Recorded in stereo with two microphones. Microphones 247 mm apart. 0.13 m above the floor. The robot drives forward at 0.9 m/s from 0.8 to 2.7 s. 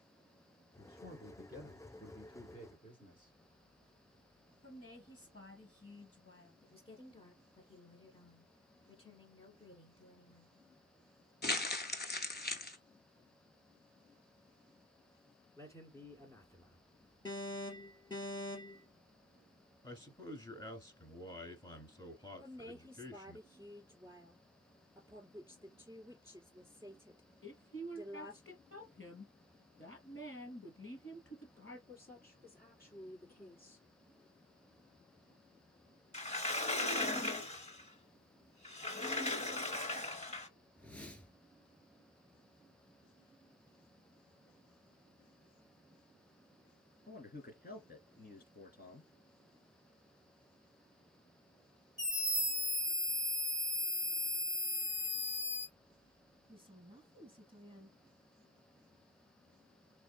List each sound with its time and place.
0.8 s a man speaking: 40° left (ahead or behind), 2.5 m; by 3.3 s 35° left (ahead or behind), 2.5 m
4.6 s a woman speaking: 60° left (ahead or behind), 3 m
6.6 s a woman speaking: 25° left (ahead or behind), 1.4 m
11.4 s crumpling: 40° left (ahead or behind), 0.7 m
15.6 s a man speaking: 10° left (ahead or behind), 1.5 m
17.2 s an alarm: 20° left (ahead or behind), 2.5 m
19.8 s a man speaking: 20° left (ahead or behind), 1.1 m
22.4 s a woman speaking: 10° right (ahead or behind), 2.5 m
27.4 s a woman speaking: 60° left (ahead or behind), 2.5 m
31.9 s a woman speaking: 40° left (ahead or behind), 3.5 m
36.1 s a sliding door: 30° left (ahead or behind), 0.5 m
40.8 s a whoosh: 5° left (ahead or behind), 0.7 m
47.1 s a man speaking: 40° left (ahead or behind), 1.7 m
52.0 s a scream: 25° left (ahead or behind), 1.2 m
56.5 s a woman speaking: 20° right (ahead or behind), 1.2 m